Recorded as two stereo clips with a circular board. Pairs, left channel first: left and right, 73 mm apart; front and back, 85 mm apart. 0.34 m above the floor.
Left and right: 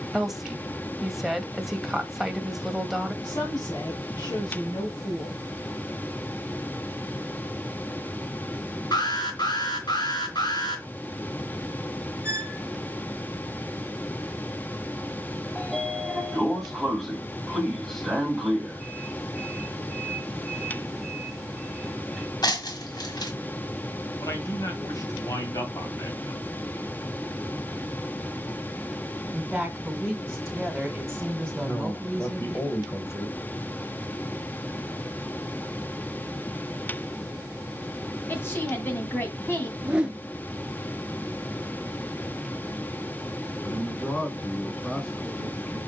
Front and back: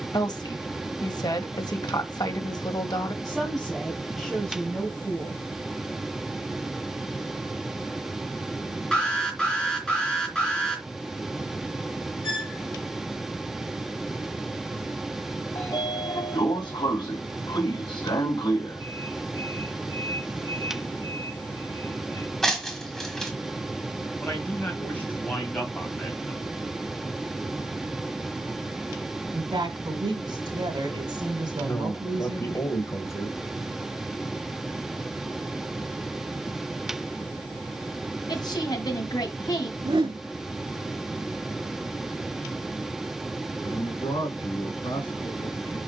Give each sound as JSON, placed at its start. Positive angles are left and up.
{"t": 0.1, "sound": "a woman speaking", "azimuth_deg": -5, "distance_m": 1.6}
{"t": 3.2, "sound": "a woman speaking", "azimuth_deg": 95, "distance_m": 2.5}
{"t": 8.9, "sound": "an alarm", "azimuth_deg": 80, "distance_m": 3.5}
{"t": 12.2, "sound": "a squeak", "azimuth_deg": 20, "distance_m": 3.5}
{"t": 15.6, "sound": "a sliding door", "azimuth_deg": 0, "distance_m": 2.5}
{"t": 22.4, "sound": "breaking glass", "azimuth_deg": 85, "distance_m": 1.5}
{"t": 24.2, "sound": "a man speaking", "azimuth_deg": 70, "distance_m": 2.5}
{"t": 29.3, "sound": "a woman speaking", "azimuth_deg": 180, "distance_m": 1.9}
{"t": 31.6, "sound": "a man speaking", "azimuth_deg": 40, "distance_m": 2.0}
{"t": 38.3, "sound": "a woman speaking", "azimuth_deg": 30, "distance_m": 2.5}
{"t": 39.8, "sound": "a whoosh", "azimuth_deg": -165, "distance_m": 1.0}
{"t": 43.6, "sound": "a man speaking", "azimuth_deg": 10, "distance_m": 3.5}